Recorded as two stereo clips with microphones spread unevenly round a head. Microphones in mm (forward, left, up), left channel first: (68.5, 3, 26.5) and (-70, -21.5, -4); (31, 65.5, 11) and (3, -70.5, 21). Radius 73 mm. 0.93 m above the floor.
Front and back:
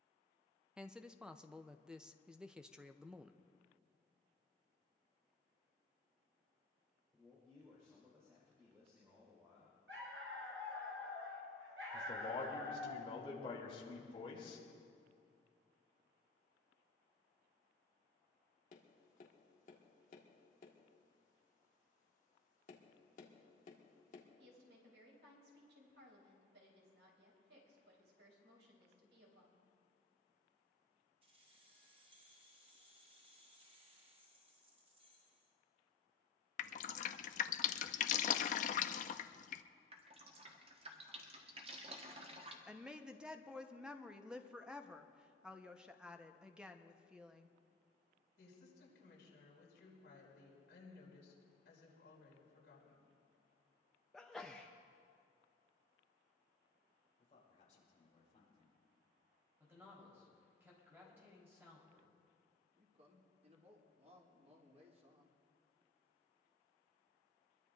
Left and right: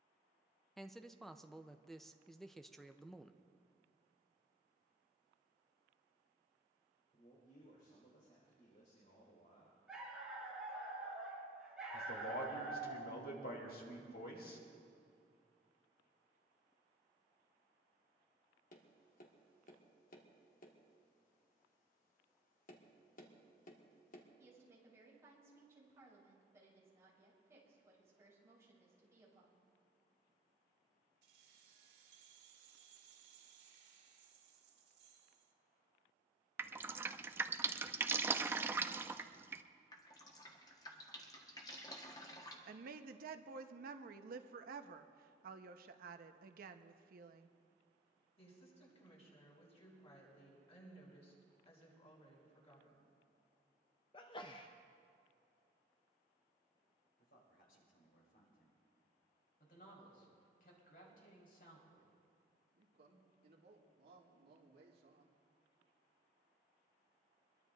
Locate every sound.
0.8 s a man speaking: 150° left, 0.6 m
7.1 s a man speaking: 120° left, 4.5 m
9.9 s a dog barking: 175° left, 3.5 m
11.9 s a man speaking: 70° left, 3 m
18.7 s tapping: 55° left, 1.9 m
24.4 s a woman speaking: 175° right, 4.5 m
31.2 s keys jangling: 115° right, 3 m
36.6 s dripping: 25° right, 0.6 m
39.9 s dripping: 145° left, 1.4 m
42.7 s a woman speaking: 90° right, 1.0 m
48.4 s a woman speaking: 30° left, 6.5 m
54.1 s a sneeze: 110° left, 0.7 m
57.2 s a man speaking: 65° left, 5 m
59.6 s a man speaking: 115° left, 4.5 m
62.8 s a man speaking: 125° right, 2 m